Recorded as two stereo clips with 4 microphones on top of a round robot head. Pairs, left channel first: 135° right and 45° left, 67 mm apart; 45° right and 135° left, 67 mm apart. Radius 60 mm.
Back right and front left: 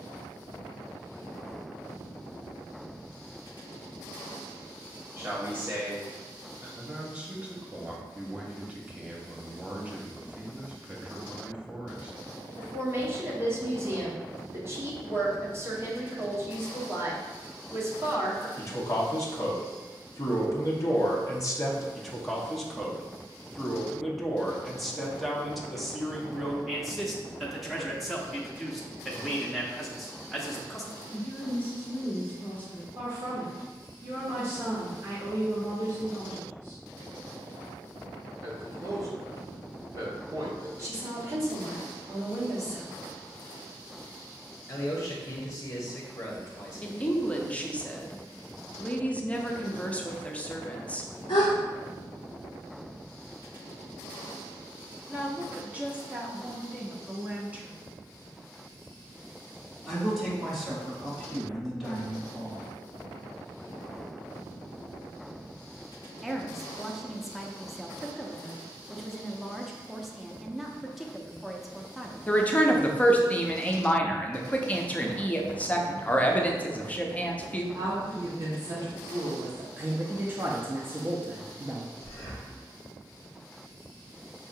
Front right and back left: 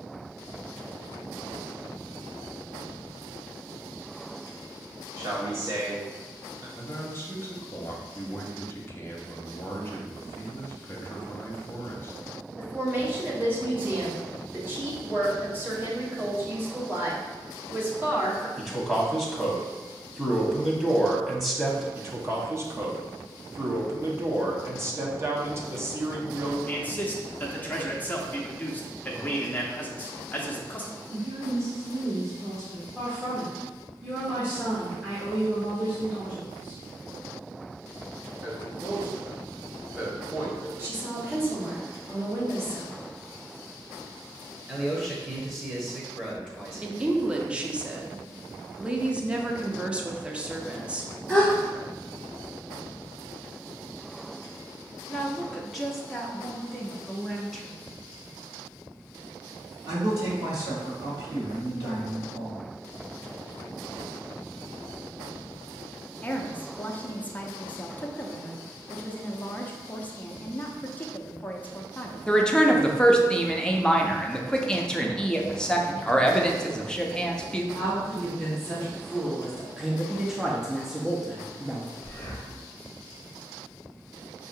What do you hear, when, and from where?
5.2 s a man speaking: 95° left, 1.0 m
6.8 s a man speaking: 15° right, 0.9 m
12.6 s a woman speaking: 85° left, 1.5 m
18.6 s a man speaking: 145° right, 0.9 m
21.9 s a man speaking: 140° left, 0.9 m
26.7 s a man speaking: 50° right, 0.7 m
31.1 s a woman speaking: 165° left, 0.9 m
33.0 s a woman speaking: 65° left, 1.4 m
38.4 s a man speaking: 75° left, 1.5 m
40.8 s a woman speaking: 85° left, 1.4 m
44.7 s a man speaking: 155° right, 0.9 m
46.8 s a woman speaking: 175° right, 0.6 m
51.3 s a gasp: 120° right, 0.5 m
55.1 s a woman speaking: 50° left, 0.9 m
59.9 s a man speaking: 135° left, 1.9 m
66.2 s a woman speaking: 40° right, 0.6 m
72.3 s a woman speaking: 110° right, 0.6 m
77.7 s a woman speaking: 45° left, 0.9 m
79.8 s a man speaking: 55° left, 0.6 m
82.0 s breathing: 105° right, 0.6 m